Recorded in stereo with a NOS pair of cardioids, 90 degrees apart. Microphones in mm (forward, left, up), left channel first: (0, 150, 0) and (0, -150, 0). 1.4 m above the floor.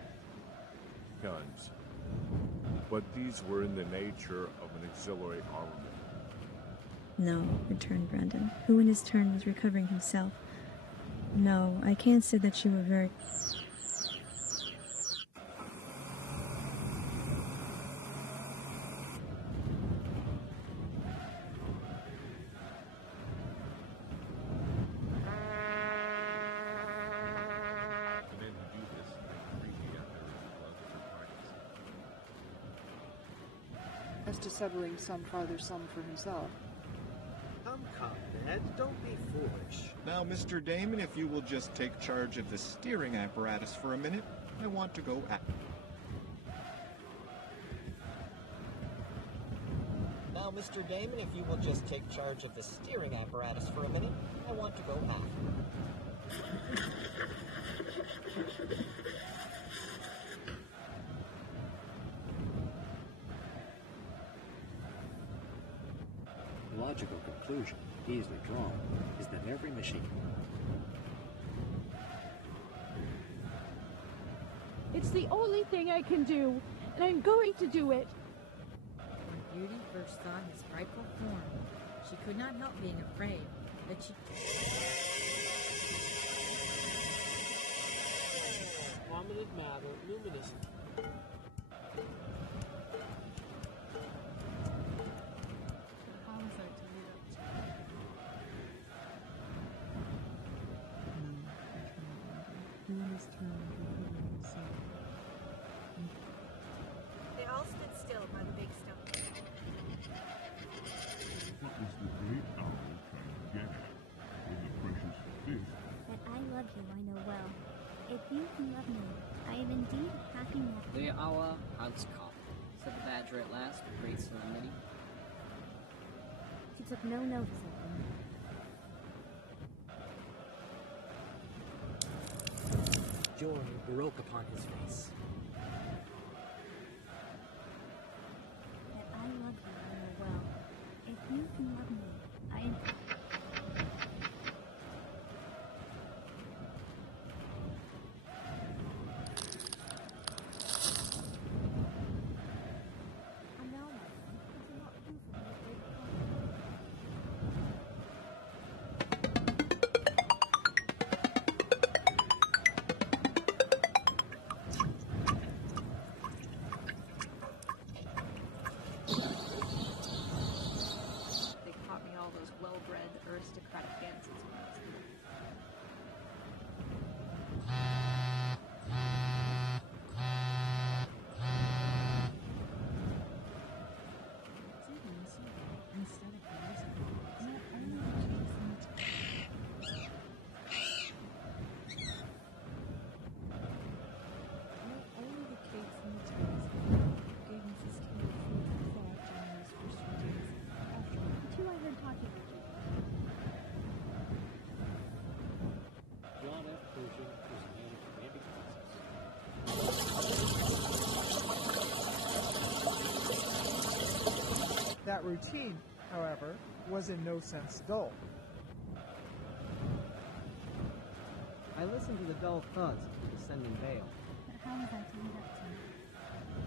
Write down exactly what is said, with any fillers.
guns, but these were in the nature of an auxiliary armament. No, returned Brandon, who in his turn was recovering himself. No, I can't say that you were very... As to settling some farther sum for himself. Come, come, Ned, don't be foolish. Now, Mister Damon, if you will just take charge of the steering apparatus for a minute, I want to go at... Now, Mister Damon, if you will just take charge of the steering apparatus for a minute, I want to go aft. The logical conclusion, easily drawn, is that every machine... It's the only thing I can do, and I'm going to do it. When Beauty first saw his frightful form, she could not help being afraid that she... Vomited matter, luminous... They all stood still by the big stone. What was the great owl trying to get at with the precious fish? That I love you, I know well. If you can love me, I am indeed happy now. The owl hunts cough, said the badger at last with great solemnity. She took no notice of him. Joy broke upon his face. That I love you, I know well. If you can love me, I am... That routine, however, was in no sense dull. I listened to the dull thuds of the descending veil. But how was I to lead up to it?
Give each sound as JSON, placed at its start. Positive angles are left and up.
{"t": 1.2, "sound": "a man speaking", "azimuth_deg": -10}
{"t": 7.2, "sound": "a woman speaking", "azimuth_deg": 40}
{"t": 13.2, "sound": "an alarm", "azimuth_deg": -40}
{"t": 15.3, "sound": "a hair dryer", "azimuth_deg": -10}
{"t": 25.2, "sound": "a trumpet", "azimuth_deg": -40}
{"t": 28.3, "sound": "a man speaking", "azimuth_deg": -65}
{"t": 34.3, "sound": "a woman speaking", "azimuth_deg": 5}
{"t": 37.6, "sound": "a man speaking", "azimuth_deg": 50}
{"t": 40.0, "sound": "a man speaking", "azimuth_deg": -35}
{"t": 45.5, "sound": "tapping", "azimuth_deg": -45}
{"t": 50.3, "sound": "a man speaking", "azimuth_deg": -20}
{"t": 56.3, "sound": "dishes clattering", "azimuth_deg": 45}
{"t": 60.5, "sound": "a thud", "azimuth_deg": -5}
{"t": 66.7, "sound": "a man speaking", "azimuth_deg": 25}
{"t": 74.9, "sound": "a woman speaking", "azimuth_deg": -65}
{"t": 79.3, "sound": "a woman speaking", "azimuth_deg": 35}
{"t": 84.3, "sound": "a blender", "azimuth_deg": 25}
{"t": 89.1, "sound": "a woman speaking", "azimuth_deg": 20}
{"t": 90.6, "sound": "dishes clattering", "azimuth_deg": 60}
{"t": 96.1, "sound": "a woman speaking", "azimuth_deg": -65}
{"t": 101.1, "sound": "a woman speaking", "azimuth_deg": -30}
{"t": 107.4, "sound": "a woman speaking", "azimuth_deg": -60}
{"t": 109.1, "sound": "a dropped coin", "azimuth_deg": 30}
{"t": 111.6, "sound": "a man speaking", "azimuth_deg": 45}
{"t": 116.1, "sound": "a woman speaking", "azimuth_deg": -50}
{"t": 120.9, "sound": "a man speaking", "azimuth_deg": -65}
{"t": 126.8, "sound": "a woman speaking", "azimuth_deg": -5}
{"t": 132.0, "sound": "dripping", "azimuth_deg": -40}
{"t": 133.4, "sound": "a man speaking", "azimuth_deg": -35}
{"t": 138.9, "sound": "a woman speaking", "azimuth_deg": 65}
{"t": 142.8, "sound": "ticking", "azimuth_deg": -40}
{"t": 149.3, "sound": "a crack", "azimuth_deg": -65}
{"t": 153.6, "sound": "a woman speaking", "azimuth_deg": 10}
{"t": 159.0, "sound": "a ringtone", "azimuth_deg": 35}
{"t": 164.3, "sound": "a running tap", "azimuth_deg": -65}
{"t": 169.1, "sound": "a bird", "azimuth_deg": -15}
{"t": 171.6, "sound": "a woman speaking", "azimuth_deg": 60}
{"t": 177.6, "sound": "a phone buzzing", "azimuth_deg": 0}
{"t": 184.8, "sound": "a woman speaking", "azimuth_deg": 35}
{"t": 187.4, "sound": "a woman speaking", "azimuth_deg": -45}
{"t": 189.0, "sound": "a bird", "azimuth_deg": 60}
{"t": 194.8, "sound": "a woman speaking", "azimuth_deg": -30}
{"t": 201.4, "sound": "a woman speaking", "azimuth_deg": -55}
{"t": 206.4, "sound": "a man speaking", "azimuth_deg": -25}
{"t": 209.7, "sound": "dripping", "azimuth_deg": -20}
{"t": 215.1, "sound": "a woman speaking", "azimuth_deg": 10}
{"t": 221.8, "sound": "a man speaking", "azimuth_deg": 60}
{"t": 224.5, "sound": "a woman speaking", "azimuth_deg": -10}